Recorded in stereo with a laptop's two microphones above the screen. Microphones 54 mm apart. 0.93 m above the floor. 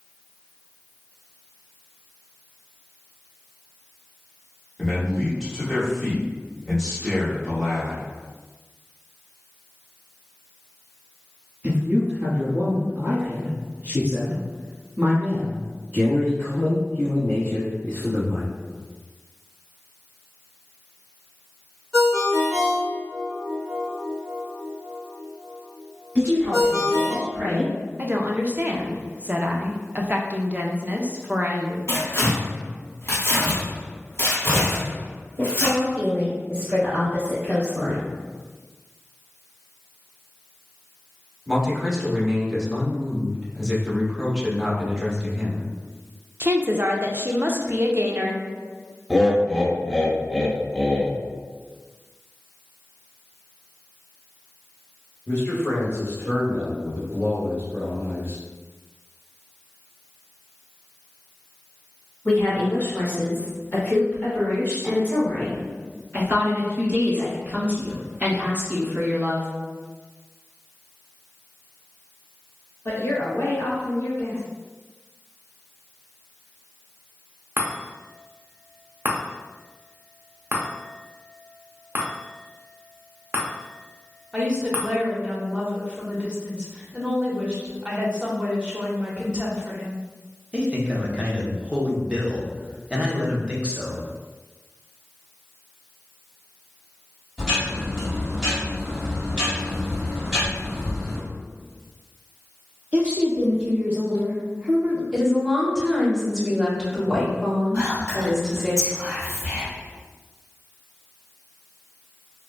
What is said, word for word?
and then leaped to their feet and stared at the lad. If you have your woman, I can, she said. My man. Generally common human nature is for the wife. Did you help us, pray? I don't understand, said I, affecting denseness, for I knew. This whole feeling is for the opposite coastline. Monte Cristo remained as unmoved as if the reproach had not been addressed to him. Chances are that she must be a gainer. Oh, oh, oh, oh, oh. Mister Francis turned them with a glow in his brown eyes. We have English horses, a coupe, a barouche, and a tilbury. I thought in a few days I could come to you and ask you for your love. But you're away off from your guest. I used to glare down love from a distance, and only wished I had some way of showing my contempt for him. They think I'm a kind of holy bill, and I let him think so. If she'd been a few years older, her, it is a long time since we left the White Bone. That is to say,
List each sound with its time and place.
4.8 s a man speaking: 10° left (ahead or behind), 1.1 m
11.6 s a man speaking: 30° right (ahead or behind), 1.4 m
15.9 s a man speaking: 25° left (ahead or behind), 1.1 m
21.9 s a ringtone: 5° left (ahead or behind), 1.8 m
26.1 s a woman speaking: 25° right (ahead or behind), 1.2 m
28.0 s a woman speaking: 30° right (ahead or behind), 0.5 m
31.9 s tearing paper: 50° left (ahead or behind), 1.5 m
35.4 s a woman speaking: 30° right (ahead or behind), 1.7 m
41.5 s a man speaking: 10° right (ahead or behind), 1.3 m
46.4 s a woman speaking: 40° right (ahead or behind), 0.5 m
49.1 s laughter: 10° left (ahead or behind), 0.7 m
55.3 s a man speaking: 35° left (ahead or behind), 1.4 m
62.2 s a woman speaking: 30° left (ahead or behind), 1.2 m
66.1 s a woman speaking: 30° right (ahead or behind), 1.6 m
72.8 s a woman speaking: 50° left (ahead or behind), 1.1 m
77.6 s a chime: 40° right (ahead or behind), 0.5 m
84.3 s a woman speaking: 20° right (ahead or behind), 1.0 m
90.5 s a man speaking: 20° right (ahead or behind), 0.8 m
97.4 s ticking: 10° right (ahead or behind), 2.0 m
102.9 s a woman speaking: 20° right (ahead or behind), 0.6 m
105.1 s a woman speaking: 10° right (ahead or behind), 1.1 m
107.7 s whispering: 10° left (ahead or behind), 1.9 m